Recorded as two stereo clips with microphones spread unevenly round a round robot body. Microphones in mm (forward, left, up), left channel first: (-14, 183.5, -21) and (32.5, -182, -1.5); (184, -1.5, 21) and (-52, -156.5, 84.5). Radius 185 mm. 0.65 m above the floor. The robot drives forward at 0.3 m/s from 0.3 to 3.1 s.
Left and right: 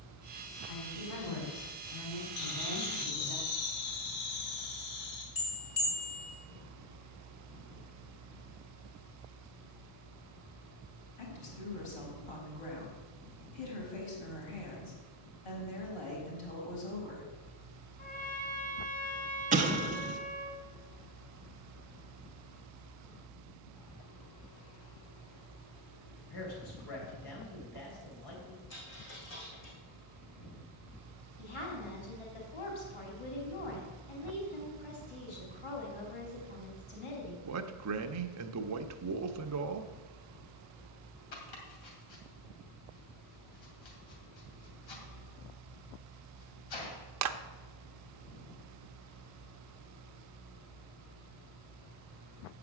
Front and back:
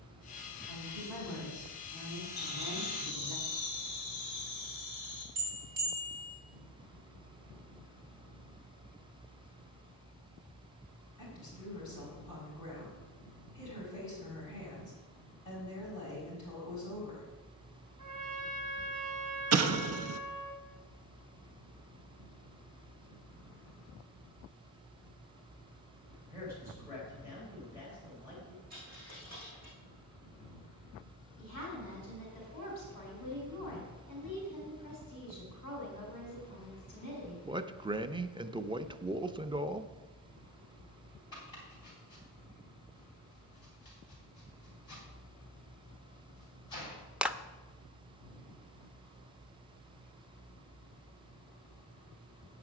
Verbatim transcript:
I'll keep my word. Now, and then you go back. Agnes threw herself on the ground, hid her face in her hands, and there lay until it was over. Harris was correct. Downhill fast and lightly. He had imagined that the Forbes party would ignore it and leave him the prestige of crowing over his opponent's timidity. What, Granny and the White Wolf and all?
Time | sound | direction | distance
0.7 | a woman speaking | 115° left | 6 m
2.4 | laughter | 85° left | 3.5 m
5.3 | a bell | 165° left | 3 m
11.2 | a woman speaking | 110° left | 4.5 m
18.0 | a trumpet | 165° left | 1.7 m
19.5 | an explosion | 145° right | 0.8 m
26.1 | a man speaking | 130° left | 3 m
28.7 | a dropped coin | 150° left | 5 m
31.4 | a woman speaking | 95° left | 3.5 m
37.5 | a man speaking | 65° right | 0.7 m
41.3 | chopping | 110° left | 3 m
47.2 | a clap | 50° right | 0.6 m